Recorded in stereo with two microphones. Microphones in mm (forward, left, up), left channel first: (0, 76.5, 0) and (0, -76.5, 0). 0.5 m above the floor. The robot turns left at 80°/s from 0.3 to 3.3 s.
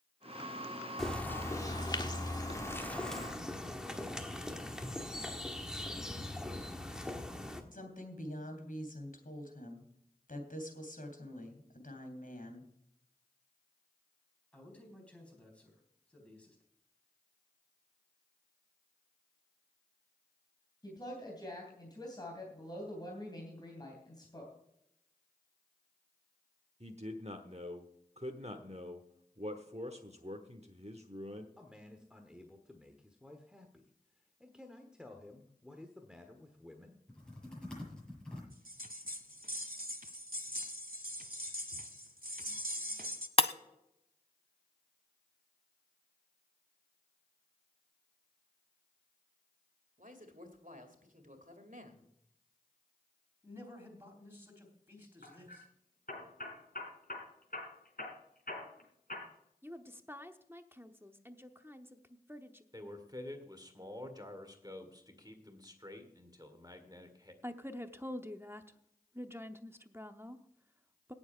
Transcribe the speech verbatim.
Something beyond reason told him that this was certainly a dying man. "I will take my chance of that, sir," said the assistant. He plugged a jack into a socket below the one remaining green light and spoke. He did not know, could not know, what force was working to his ruin. A man is unable to make his wife happy. And can I tell him what is the matter with women? Why is it worthwhile speaking to a clever man? Never had botanists such a feast as this. You have despised my counsels, and your crimes have converted you. They were fitted with small gyroscopes to keep them straight until the magnetic head. I could have told you that, rejoined Mister Brownlow.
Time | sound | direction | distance
1.0 | a bird | centre (ahead or behind) | 1.3 m
7.7 | a woman speaking | 65° left (ahead or behind) | 3 m
14.5 | a man speaking | 10° left (ahead or behind) | 4 m
20.8 | a woman speaking | 25° left (ahead or behind) | 3 m
26.8 | a man speaking | 45° right (ahead or behind) | 1.0 m
31.6 | a man speaking | 5° right (ahead or behind) | 1.2 m
37.1 | typing on a keyboard | 5° left (ahead or behind) | 7.5 m
38.5 | a bell | 70° right (ahead or behind) | 1.0 m
43.4 | breaking glass | 40° left (ahead or behind) | 0.6 m
50.0 | a man speaking | 60° right (ahead or behind) | 2 m
53.4 | a man speaking | 15° right (ahead or behind) | 3.5 m
55.2 | hammering | 70° left (ahead or behind) | 4 m
59.6 | a woman speaking | 15° right (ahead or behind) | 0.9 m
62.7 | a man speaking | 25° right (ahead or behind) | 1.9 m
67.4 | a woman speaking | 15° right (ahead or behind) | 0.8 m